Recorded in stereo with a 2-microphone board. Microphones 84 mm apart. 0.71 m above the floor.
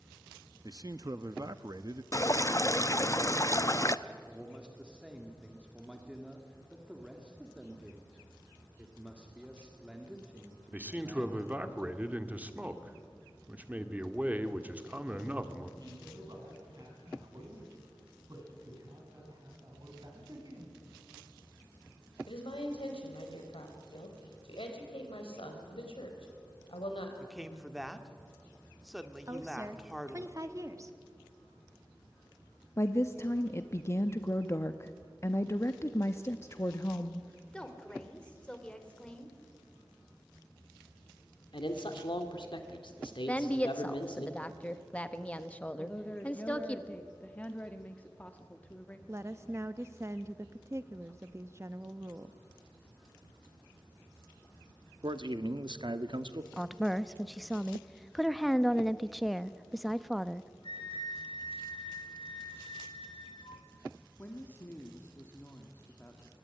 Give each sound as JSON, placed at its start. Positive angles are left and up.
{"t": 0.6, "sound": "a man speaking", "side_deg": -45, "distance_m": 0.6}
{"t": 2.1, "sound": "dripping", "side_deg": 35, "distance_m": 0.6}
{"t": 4.1, "sound": "a man speaking", "side_deg": -10, "distance_m": 1.9}
{"t": 10.7, "sound": "a man speaking", "side_deg": -15, "distance_m": 1.4}
{"t": 15.8, "sound": "a man speaking", "side_deg": -45, "distance_m": 6.0}
{"t": 22.3, "sound": "a woman speaking", "side_deg": 75, "distance_m": 4.5}
{"t": 27.2, "sound": "a man speaking", "side_deg": -5, "distance_m": 1.5}
{"t": 29.3, "sound": "a woman speaking", "side_deg": -35, "distance_m": 1.4}
{"t": 32.8, "sound": "a woman speaking", "side_deg": 30, "distance_m": 0.8}
{"t": 37.5, "sound": "a woman speaking", "side_deg": 10, "distance_m": 2.5}
{"t": 41.5, "sound": "a man speaking", "side_deg": 65, "distance_m": 2.0}
{"t": 43.3, "sound": "a woman speaking", "side_deg": 15, "distance_m": 1.0}
{"t": 45.8, "sound": "a woman speaking", "side_deg": 15, "distance_m": 1.0}
{"t": 49.1, "sound": "a woman speaking", "side_deg": -30, "distance_m": 0.6}
{"t": 55.0, "sound": "a man speaking", "side_deg": -60, "distance_m": 1.0}
{"t": 56.5, "sound": "a woman speaking", "side_deg": 0, "distance_m": 0.6}
{"t": 60.6, "sound": "a flute", "side_deg": 65, "distance_m": 2.5}
{"t": 64.2, "sound": "a woman speaking", "side_deg": 20, "distance_m": 1.6}